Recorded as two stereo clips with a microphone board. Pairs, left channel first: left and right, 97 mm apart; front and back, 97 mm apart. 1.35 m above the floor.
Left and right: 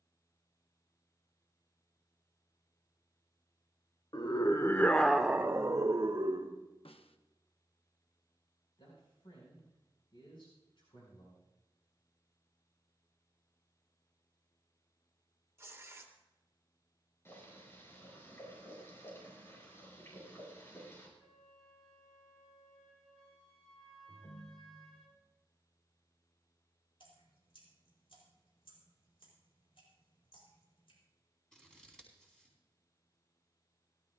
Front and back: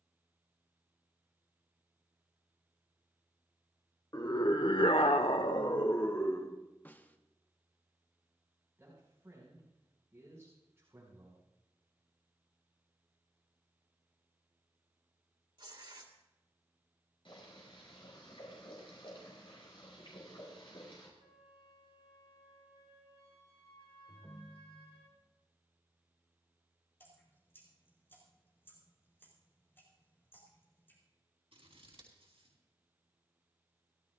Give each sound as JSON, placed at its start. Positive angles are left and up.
{"t": 4.1, "sound": "a scream", "azimuth_deg": 50, "distance_m": 1.2}
{"t": 6.8, "sound": "a snare drum", "azimuth_deg": 70, "distance_m": 0.8}
{"t": 8.8, "sound": "a man speaking", "azimuth_deg": 120, "distance_m": 4.5}
{"t": 15.6, "sound": "tearing paper", "azimuth_deg": -150, "distance_m": 2.0}
{"t": 17.2, "sound": "boiling", "azimuth_deg": 25, "distance_m": 6.0}
{"t": 21.2, "sound": "a flute", "azimuth_deg": 5, "distance_m": 5.0}
{"t": 24.1, "sound": "a ringtone", "azimuth_deg": 80, "distance_m": 3.0}
{"t": 27.0, "sound": "dripping", "azimuth_deg": 65, "distance_m": 5.0}
{"t": 31.5, "sound": "scissors", "azimuth_deg": 175, "distance_m": 4.0}